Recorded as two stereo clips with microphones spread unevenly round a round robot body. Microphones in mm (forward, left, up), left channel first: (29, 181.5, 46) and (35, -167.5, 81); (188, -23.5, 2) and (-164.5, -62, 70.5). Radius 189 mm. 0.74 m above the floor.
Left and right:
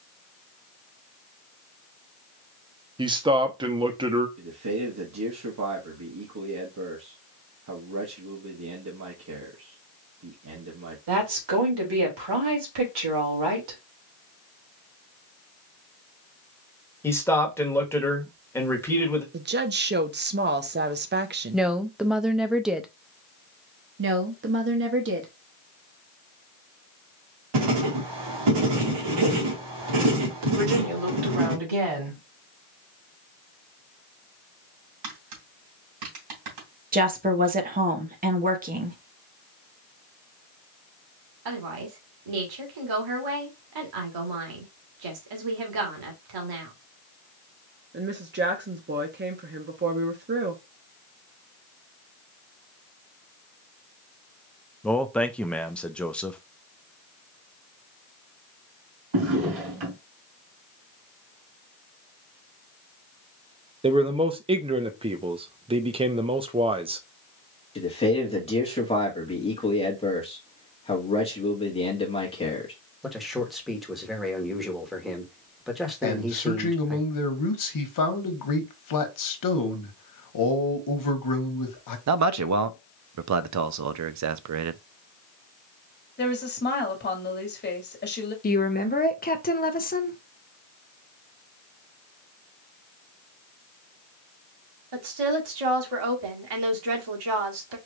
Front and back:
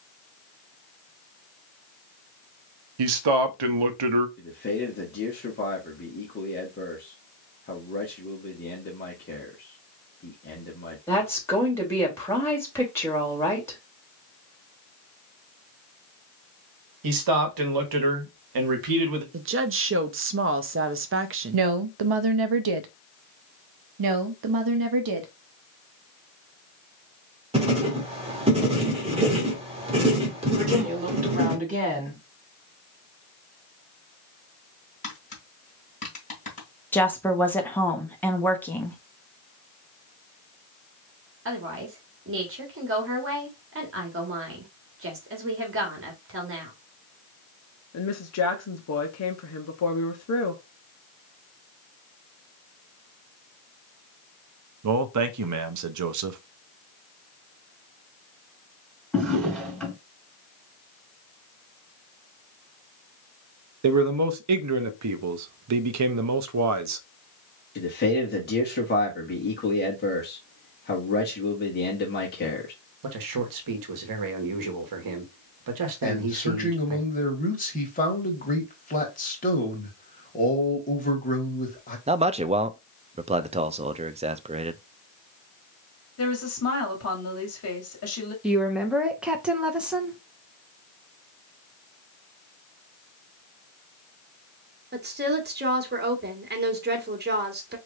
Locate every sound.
3.0 s a man speaking: 170° right, 0.8 m
4.4 s a man speaking: 45° right, 1.4 m
11.1 s a woman speaking: 75° right, 2.5 m
17.0 s a man speaking: 165° left, 1.2 m
19.3 s a woman speaking: 130° right, 0.7 m
21.5 s a woman speaking: straight behind, 0.6 m
24.0 s a woman speaking: 145° right, 0.9 m
27.5 s writing: 95° right, 2 m
30.6 s a woman speaking: 105° right, 3 m
35.0 s tapping: 65° right, 2.5 m
36.9 s a woman speaking: 45° right, 1.0 m
41.5 s a woman speaking: 115° right, 1.5 m
47.9 s a woman speaking: 25° right, 0.9 m
54.8 s a man speaking: 165° left, 0.6 m
59.1 s a drawer: 80° right, 3 m
63.8 s a man speaking: 160° right, 0.6 m
67.8 s a man speaking: 30° left, 1.4 m
73.0 s a man speaking: 175° left, 1.2 m
76.0 s a man speaking: 70° left, 1.4 m
82.1 s a man speaking: 95° right, 0.5 m
86.2 s a woman speaking: 40° left, 1.9 m
88.4 s a woman speaking: 80° left, 0.8 m
94.9 s a woman speaking: 110° right, 1.6 m